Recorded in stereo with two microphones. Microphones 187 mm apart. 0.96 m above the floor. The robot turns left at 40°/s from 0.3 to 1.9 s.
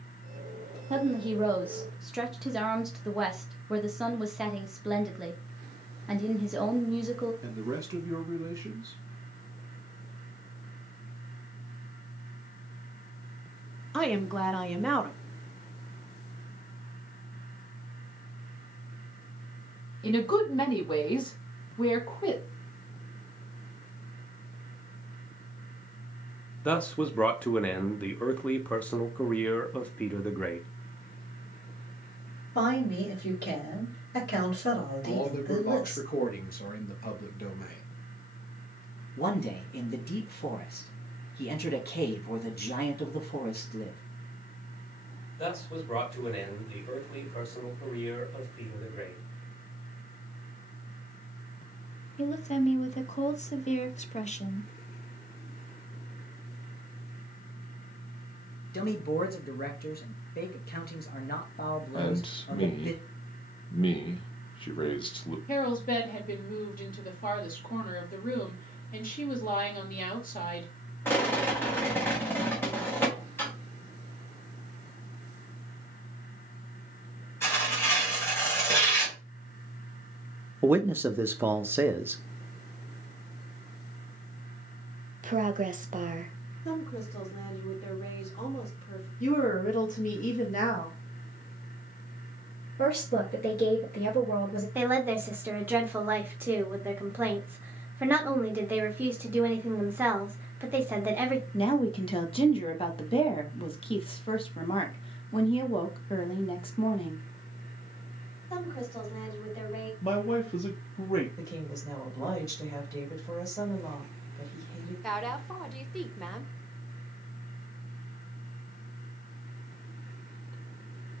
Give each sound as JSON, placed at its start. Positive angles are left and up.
{"t": 0.9, "sound": "a woman speaking", "azimuth_deg": -135, "distance_m": 0.8}
{"t": 7.4, "sound": "a man speaking", "side_deg": -20, "distance_m": 1.0}
{"t": 13.9, "sound": "a woman speaking", "side_deg": 5, "distance_m": 0.7}
{"t": 20.0, "sound": "a woman speaking", "side_deg": 25, "distance_m": 1.0}
{"t": 26.6, "sound": "a man speaking", "side_deg": 5, "distance_m": 0.5}
{"t": 32.5, "sound": "a woman speaking", "side_deg": 70, "distance_m": 2.0}
{"t": 35.0, "sound": "a man speaking", "side_deg": 55, "distance_m": 0.9}
{"t": 39.2, "sound": "a man speaking", "side_deg": 60, "distance_m": 1.3}
{"t": 45.4, "sound": "a man speaking", "side_deg": 30, "distance_m": 2.5}
{"t": 52.2, "sound": "a woman speaking", "side_deg": 40, "distance_m": 0.6}
{"t": 58.7, "sound": "a man speaking", "side_deg": 55, "distance_m": 1.0}
{"t": 61.9, "sound": "a man speaking", "side_deg": 30, "distance_m": 0.9}
{"t": 65.5, "sound": "a woman speaking", "side_deg": 50, "distance_m": 1.6}
{"t": 71.0, "sound": "a rattle", "side_deg": 10, "distance_m": 1.3}
{"t": 77.4, "sound": "tearing paper", "side_deg": 15, "distance_m": 1.4}
{"t": 80.6, "sound": "a man speaking", "side_deg": -10, "distance_m": 0.5}
{"t": 85.2, "sound": "a woman speaking", "side_deg": -45, "distance_m": 0.6}
{"t": 86.7, "sound": "a woman speaking", "side_deg": 35, "distance_m": 2.0}
{"t": 89.2, "sound": "a woman speaking", "side_deg": 45, "distance_m": 1.1}
{"t": 92.8, "sound": "a woman speaking", "side_deg": 55, "distance_m": 1.4}
{"t": 94.8, "sound": "a woman speaking", "side_deg": -10, "distance_m": 0.9}
{"t": 101.5, "sound": "a woman speaking", "side_deg": 30, "distance_m": 0.8}
{"t": 108.5, "sound": "a woman speaking", "side_deg": 30, "distance_m": 2.5}
{"t": 110.0, "sound": "a man speaking", "side_deg": 35, "distance_m": 0.8}
{"t": 111.4, "sound": "a woman speaking", "side_deg": 20, "distance_m": 1.6}
{"t": 115.0, "sound": "a woman speaking", "side_deg": 0, "distance_m": 0.8}